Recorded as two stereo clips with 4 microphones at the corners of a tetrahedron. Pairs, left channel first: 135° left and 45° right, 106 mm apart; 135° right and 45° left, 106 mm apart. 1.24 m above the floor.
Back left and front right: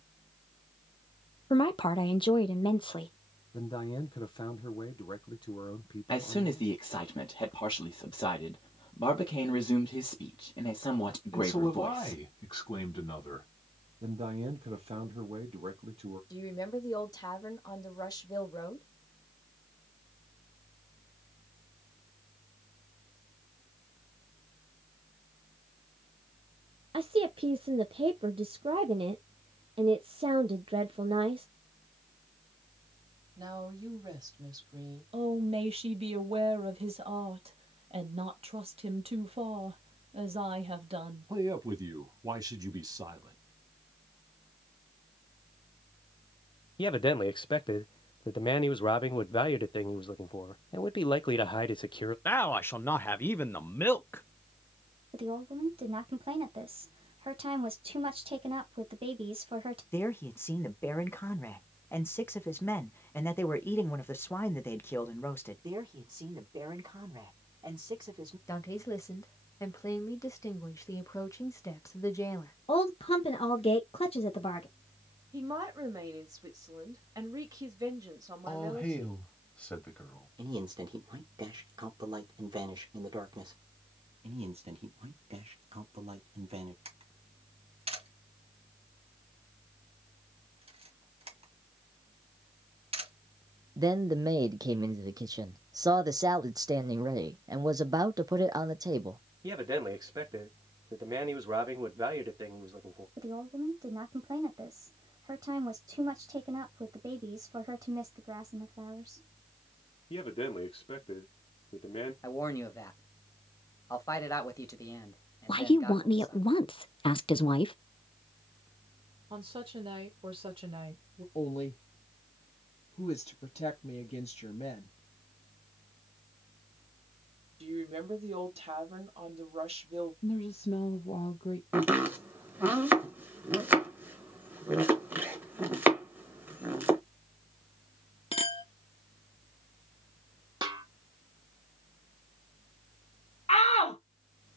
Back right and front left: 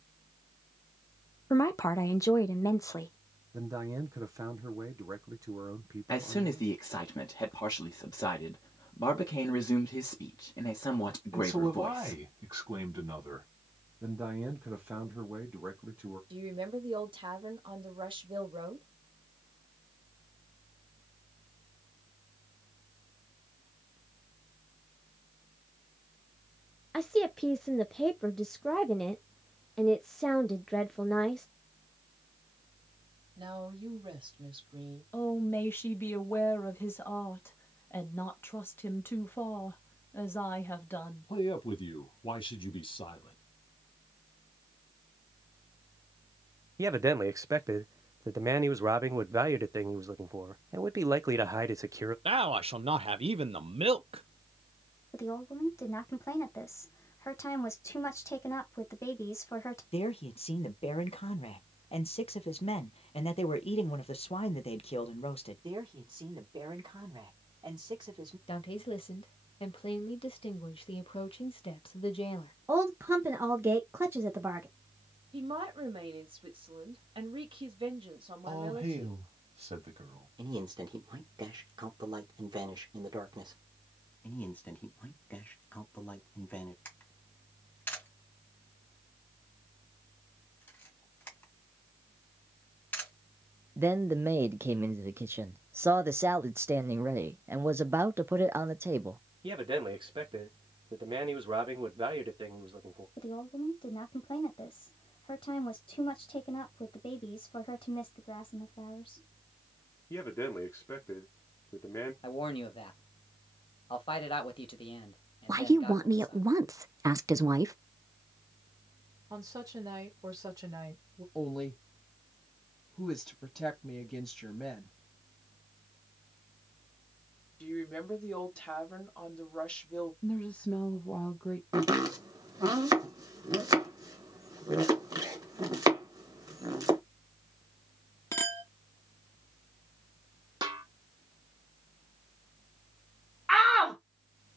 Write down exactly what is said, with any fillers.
For my part, I enjoy it immensely. Then Diane could have found her way directly to her own people. As soon as the excitement had partially subsided, Barbicane resumed his speech in a somewhat graver voice. "So have I!" exclaimed another. Then Diane could have found her way directly to her... Do you remember the old tavern on the Rushville Road? I see a piece in the paper describing it, and it sounded dreadful nice. Now you rest, Miss Green. Oh, may she be aware of his art, and not trust him too far, as I have done. Play up with you. Why should you be silent? He evidently expected that the man he was robbing would value the thing he was looking for, and would be likely to hide its security. Now I shall not have even the milk. But the old woman did not complain at this. Her time was too much taken up with the babies for her to... There he had seen the Baron Conrad and six of his men, and that they were eating one of the swine that they'd killed and roasted. There he had seen the Baron Conrad and six of his... Dantes listened, and plainly distinguished the approaching steps of the jailer. Old Pump and Aldgate clutches at the bargain. He might remain in Switzerland and wreak his vengeance on my relative. All hail, said the girl. Any instant he might dash out the light and vanish in the darkness. Any instant he might dash out the light and vanish. Then the maid came into the kitchen, saw the salad standing ready, and was about to put it on the table. He evidently expected that the man he was robbing would value the thing he was looking for. But the old woman did not complain at this. Her time was too much taken up with the babies for her to miss the grass and the flowers. He evidently expected that the man... I warn you of that. I'll fight it out with you to the end. Why do you want me at once? Asked his wife. On such a night or such a night. Only, who is to protect me against your men? Do you remember the old tavern on the Rushville? There's a smell of wild grape.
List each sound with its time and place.
1.5 s a woman speaking: 170° left, 0.9 m
3.5 s a man speaking: 100° left, 0.7 m
6.1 s a man speaking: straight behind, 1.2 m
11.3 s a man speaking: 105° left, 1.8 m
14.0 s a man speaking: 25° right, 1.2 m
16.3 s a woman speaking: 85° left, 1.6 m
26.9 s a woman speaking: 50° right, 0.6 m
33.4 s a woman speaking: 5° left, 2.5 m
35.1 s a woman speaking: 65° right, 1.5 m
41.3 s a man speaking: 95° right, 1.1 m
46.8 s a man speaking: 105° left, 0.5 m
52.2 s a man speaking: 70° left, 0.6 m
55.1 s a woman speaking: 70° right, 1.4 m
59.9 s a man speaking: 155° right, 0.9 m
65.6 s a man speaking: straight ahead, 2 m
68.5 s a woman speaking: 165° right, 1.2 m
72.7 s a woman speaking: 110° left, 0.9 m
75.3 s a woman speaking: 10° left, 2 m
78.5 s a man speaking: 55° left, 1.5 m
80.4 s a man speaking: straight ahead, 2 m
84.2 s a man speaking: 60° right, 1.9 m
86.8 s a camera shutter: 65° right, 1.7 m
93.8 s a man speaking: 15° right, 0.6 m
99.4 s a man speaking: 5° left, 1.8 m
103.2 s a woman speaking: 90° right, 1.0 m
110.1 s a man speaking: 160° left, 1.2 m
112.2 s a man speaking: 170° right, 1.2 m
115.5 s a woman speaking: 105° left, 0.5 m
119.3 s a woman speaking: 10° right, 2 m
121.3 s a woman speaking: 135° left, 1.4 m
127.6 s a woman speaking: 55° right, 1.9 m
130.2 s a woman speaking: 150° left, 0.8 m
131.7 s chopping: 20° left, 1.2 m
138.3 s a clink: 160° left, 1.2 m
140.6 s a snare drum: straight ahead, 1.8 m
143.5 s a shout: 140° left, 1.2 m